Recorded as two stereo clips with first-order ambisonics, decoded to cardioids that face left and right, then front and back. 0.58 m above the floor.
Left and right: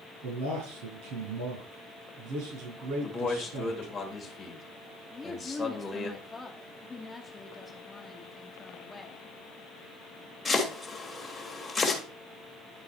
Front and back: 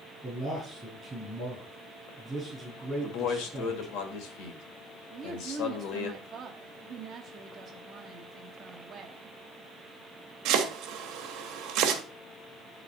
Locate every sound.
0.2 s a man speaking: 95° right, 4.5 m
3.0 s a man speaking: 10° left, 1.9 m
5.1 s a woman speaking: 155° left, 1.0 m
10.4 s chopping: 170° left, 1.4 m